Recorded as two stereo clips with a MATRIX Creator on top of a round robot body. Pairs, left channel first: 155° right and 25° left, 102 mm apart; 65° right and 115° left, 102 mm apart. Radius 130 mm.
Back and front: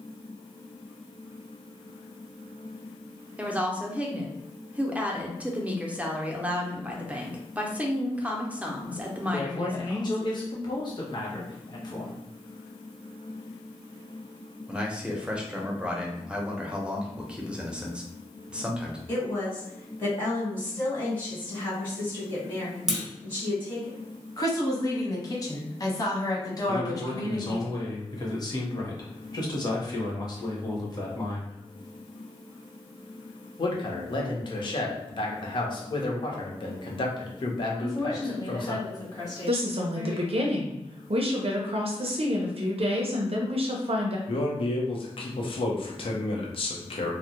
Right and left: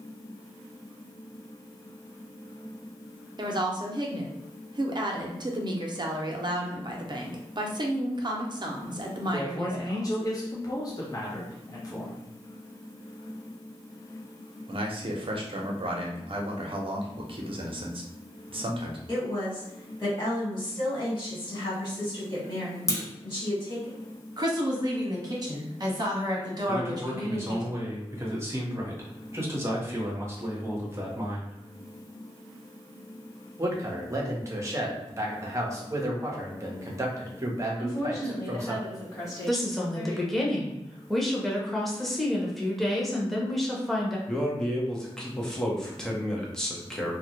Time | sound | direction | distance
3.4 | a woman speaking | 95° left | 0.7 m
9.3 | a man speaking | 115° right | 0.7 m
14.7 | a man speaking | 100° left | 0.7 m
19.1 | a woman speaking | 100° right | 1.5 m
22.9 | a clunk | 60° right | 0.9 m
24.4 | a woman speaking | 155° left | 1.0 m
26.7 | a man speaking | 170° left | 1.0 m
33.6 | a man speaking | 170° left | 0.7 m
37.8 | a woman speaking | 115° right | 1.4 m
39.5 | a woman speaking | 20° left | 0.5 m
44.3 | a man speaking | 150° right | 0.7 m